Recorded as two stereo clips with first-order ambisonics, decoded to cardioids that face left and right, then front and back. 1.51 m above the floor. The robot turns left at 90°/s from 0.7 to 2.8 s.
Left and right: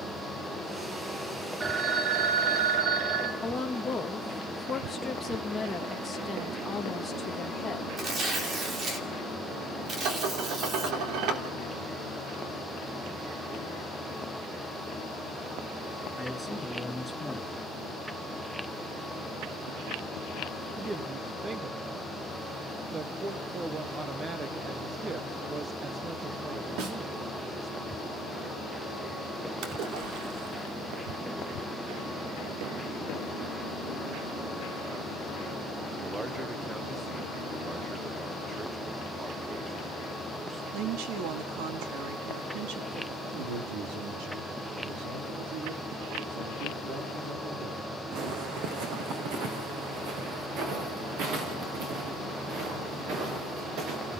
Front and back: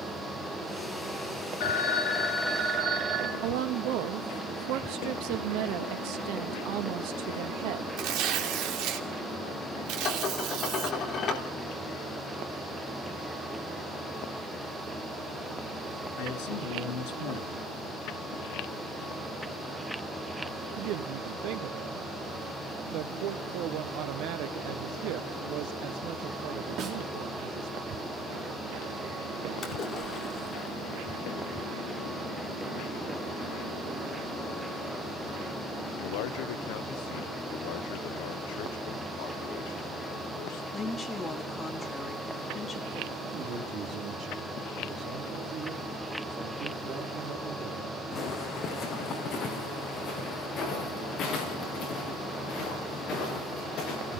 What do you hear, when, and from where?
1.6 s a phone ringing: 15° right, 1.7 m; by 3.3 s 120° right, 1.7 m
3.4 s a woman speaking: 165° left, 1.6 m
8.0 s tearing paper: 150° right, 2.5 m
10.0 s dishes clattering: 60° right, 3 m
16.2 s a man speaking: straight ahead, 3.5 m
20.8 s a woman speaking: 160° right, 0.6 m
26.8 s a snare drum: 125° right, 3 m
29.6 s a splash: 60° right, 2 m
36.0 s a man speaking: 5° right, 0.7 m
40.7 s a woman speaking: 75° right, 2 m
43.2 s a man speaking: 120° right, 4 m
48.1 s footsteps: 60° right, 4 m; by 54.2 s 55° right, 8.5 m